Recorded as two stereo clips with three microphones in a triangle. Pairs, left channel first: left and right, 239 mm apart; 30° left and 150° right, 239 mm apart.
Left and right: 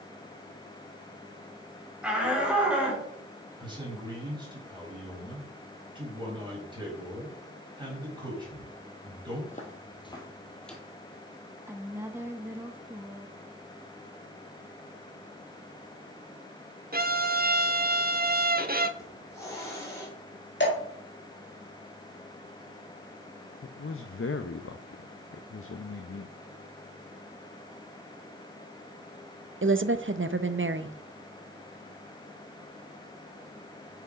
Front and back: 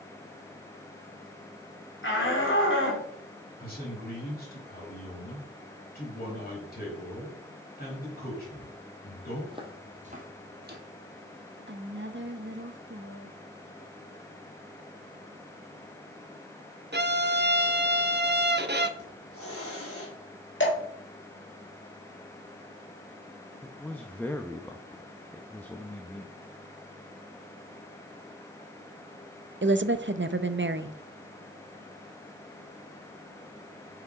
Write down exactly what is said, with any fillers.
I send greetings to Aliona, to One-Eyed Teor, and the coachman. And don't... Another little fool. It was very lucky. It was only me. Elizabeth had never been married.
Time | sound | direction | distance
2.0 | a shout | 5° right | 2.5 m
3.6 | a man speaking | 20° right | 4.5 m
9.5 | footsteps | 145° left | 1.8 m
11.7 | a woman speaking | 170° right | 0.9 m
16.9 | a violin | 125° right | 0.7 m
19.0 | a hiss | 15° left | 2.5 m
20.6 | dripping | 60° left | 1.8 m
23.6 | a man speaking | 110° left | 0.5 m
29.6 | a woman speaking | 115° right | 0.6 m